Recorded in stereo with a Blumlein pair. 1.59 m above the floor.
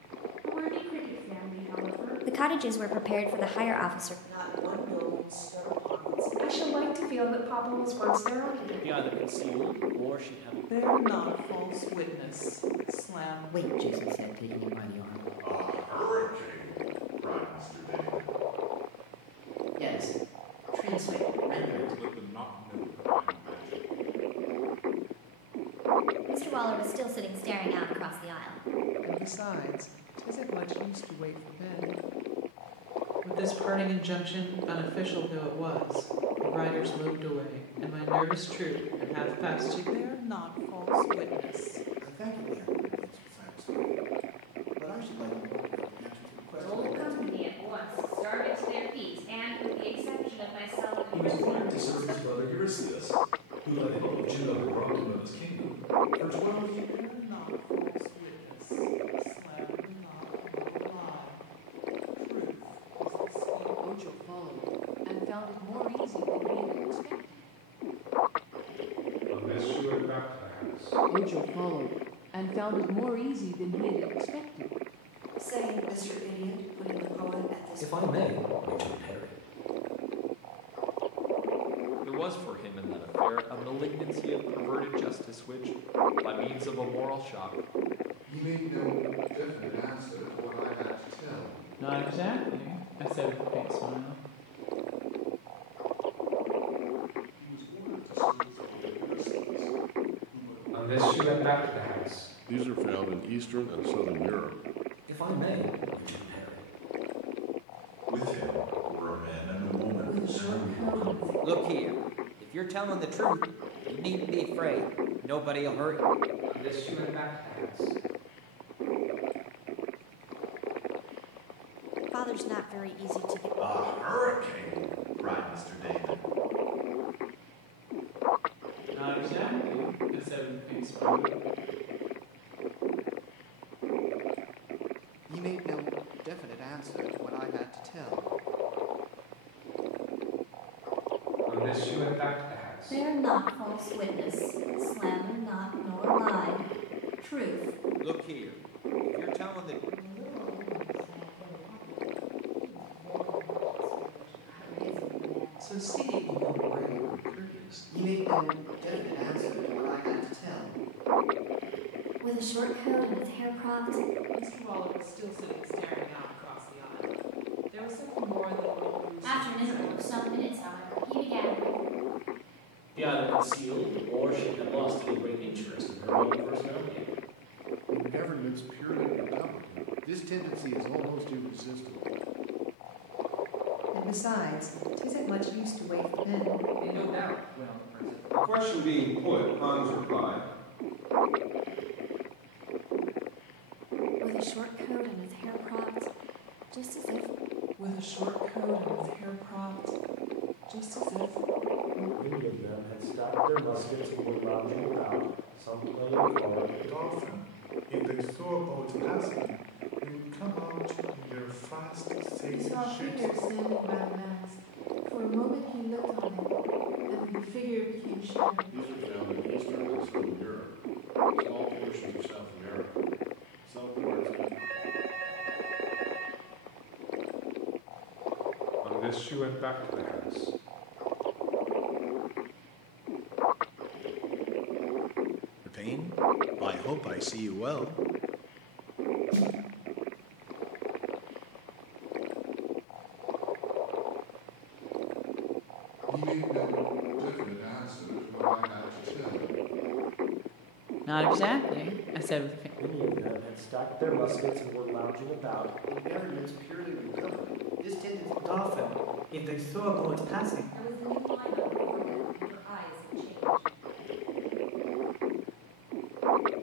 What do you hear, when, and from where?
0.4 s a woman speaking: 15° right, 3 m
2.3 s a woman speaking: 20° left, 0.6 m
4.2 s a woman speaking: 65° right, 1.5 m
6.4 s a woman speaking: 20° right, 1.8 m
8.8 s a man speaking: 45° right, 0.7 m
10.7 s a woman speaking: 55° left, 0.9 m
13.5 s a man speaking: 55° left, 0.6 m
15.4 s a man speaking: 70° right, 2 m
19.8 s a man speaking: 50° right, 3 m
22.0 s a man speaking: 5° right, 1.1 m
26.3 s a woman speaking: 25° right, 1.1 m
29.0 s a woman speaking: 55° left, 0.5 m
33.2 s a woman speaking: straight ahead, 1.5 m
39.9 s a woman speaking: 35° left, 0.7 m
42.0 s a man speaking: 40° right, 1.6 m
46.6 s a woman speaking: 45° right, 2 m
51.1 s a man speaking: 60° left, 1.2 m
56.9 s a woman speaking: 65° left, 0.7 m
63.8 s a woman speaking: 20° right, 1.1 m
69.3 s a man speaking: 65° right, 2.5 m
71.1 s a woman speaking: 10° left, 0.5 m
75.4 s a woman speaking: 30° right, 2.5 m
77.8 s a man speaking: 40° left, 1.2 m
82.0 s a man speaking: 20° left, 0.9 m
88.3 s a man speaking: 70° right, 3 m
91.8 s a woman speaking: 35° left, 0.6 m
97.4 s a man speaking: 65° left, 1.1 m
100.7 s a man speaking: 55° right, 2 m
102.5 s a man speaking: 40° right, 0.5 m
105.1 s a man speaking: 70° right, 1.0 m
108.1 s a man speaking: 55° right, 2.5 m
110.0 s a woman speaking: 50° right, 3 m
111.4 s a man speaking: 30° right, 0.8 m
116.5 s a man speaking: 50° right, 3 m
122.1 s a woman speaking: 35° left, 0.6 m
123.6 s a man speaking: 20° right, 2.5 m
128.9 s a woman speaking: 60° right, 2.5 m
135.3 s a man speaking: 25° right, 0.7 m
141.5 s a man speaking: 25° right, 3.5 m
142.9 s a woman speaking: 15° right, 1.6 m
148.0 s a man speaking: 5° left, 0.9 m
149.9 s a woman speaking: 10° right, 2.5 m
155.6 s a woman speaking: 15° right, 1.9 m
157.9 s a man speaking: 50° right, 2.5 m
162.2 s a woman speaking: 65° right, 1.1 m
164.3 s a woman speaking: 50° right, 1.9 m
169.2 s a woman speaking: 30° right, 3.5 m
173.0 s a man speaking: 15° right, 2 m
177.9 s a man speaking: 60° right, 0.8 m
183.9 s a woman speaking: 60° left, 0.8 m
186.8 s a man speaking: 55° right, 0.7 m
188.3 s a man speaking: 45° right, 3.5 m
194.2 s a woman speaking: 50° right, 0.6 m
197.8 s a woman speaking: 25° right, 1.5 m
202.2 s a man speaking: 65° right, 1.2 m
206.8 s a man speaking: 10° right, 1.9 m
212.5 s a woman speaking: 35° right, 2 m
218.7 s a man speaking: 20° right, 1.9 m
224.6 s a phone ringing: 45° right, 2.5 m
228.8 s a man speaking: 20° left, 0.7 m
235.7 s a man speaking: 10° left, 0.5 m
239.3 s a snare drum: 60° right, 0.8 m
246.1 s a man speaking: 60° right, 1.4 m
251.1 s a woman speaking: 5° left, 0.5 m
252.8 s a man speaking: 45° right, 1.2 m
255.9 s a man speaking: 30° right, 2.0 m
258.4 s a man speaking: 10° right, 1.7 m
260.7 s a woman speaking: 60° right, 1.6 m